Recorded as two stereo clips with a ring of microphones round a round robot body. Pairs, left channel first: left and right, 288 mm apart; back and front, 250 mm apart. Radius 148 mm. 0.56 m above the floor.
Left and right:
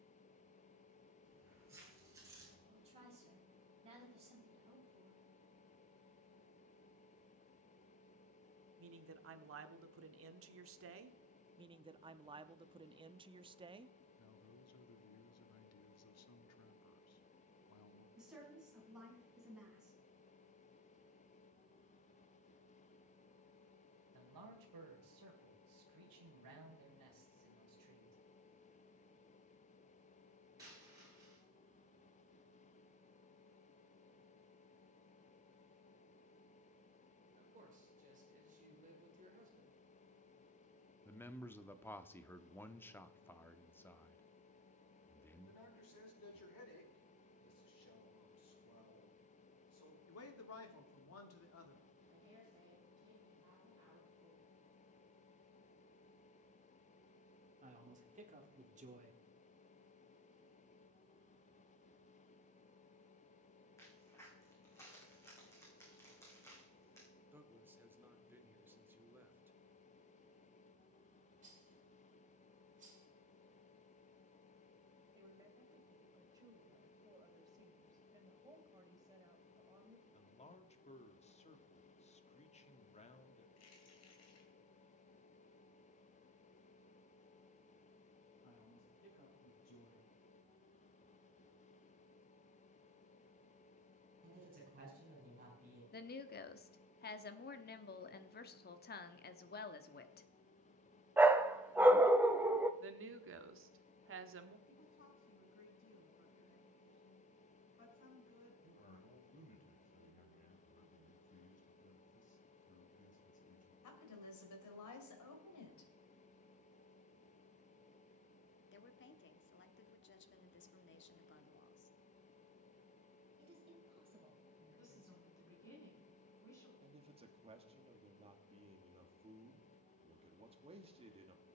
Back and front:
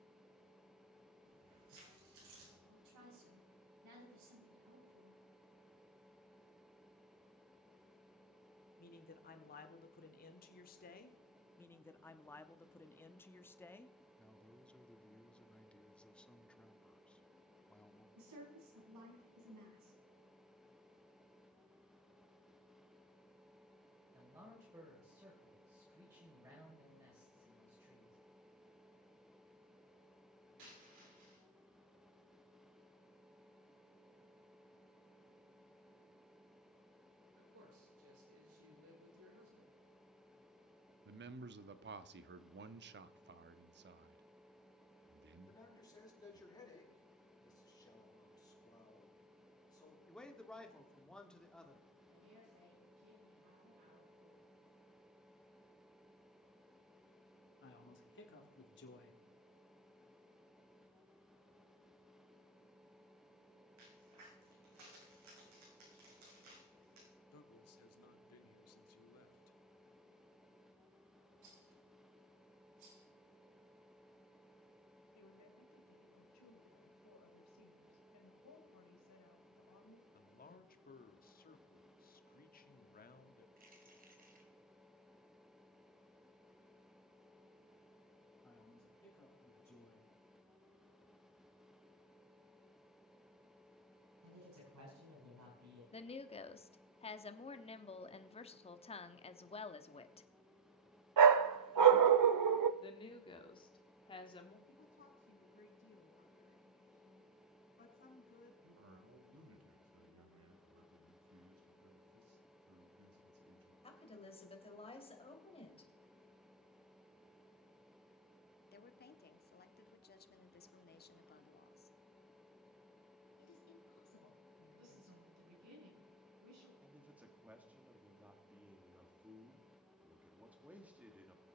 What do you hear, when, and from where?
1.2 s keys jangling: 10° right, 6.5 m
2.6 s a woman speaking: 20° right, 5 m
8.8 s a man speaking: 125° right, 1.2 m
11.6 s a man speaking: 120° right, 0.6 m
14.2 s a man speaking: 95° left, 1.1 m
18.2 s a woman speaking: straight ahead, 4 m
24.1 s a man speaking: 80° right, 2.5 m
30.6 s a dropped coin: 10° right, 9 m
37.3 s a man speaking: 30° right, 2.5 m
41.0 s a man speaking: 10° left, 0.7 m
45.4 s a man speaking: 105° left, 5.5 m
50.1 s a man speaking: 95° left, 1.8 m
52.1 s a woman speaking: 15° right, 6.5 m
57.6 s a man speaking: 150° right, 2 m
63.8 s a crack: 10° left, 6.5 m
67.3 s a man speaking: 170° right, 1.4 m
71.4 s a rattle: 25° right, 6 m
75.2 s a woman speaking: 165° right, 3 m
80.1 s a man speaking: 145° left, 1.2 m
83.6 s keys jangling: 55° left, 2.5 m
88.4 s a man speaking: 100° left, 3.5 m
94.2 s a man speaking: 30° right, 6 m
95.9 s a woman speaking: 125° left, 1.0 m
101.2 s a dog barking: 5° right, 0.7 m
102.8 s a woman speaking: 115° right, 1.3 m
104.7 s a woman speaking: 140° left, 6 m
108.6 s a man speaking: 25° left, 2.5 m
113.8 s a woman speaking: 115° left, 3 m
118.7 s a woman speaking: 135° left, 1.1 m
123.4 s a woman speaking: 160° right, 4 m
124.8 s a woman speaking: 10° left, 5.5 m
126.8 s a man speaking: 75° right, 1.3 m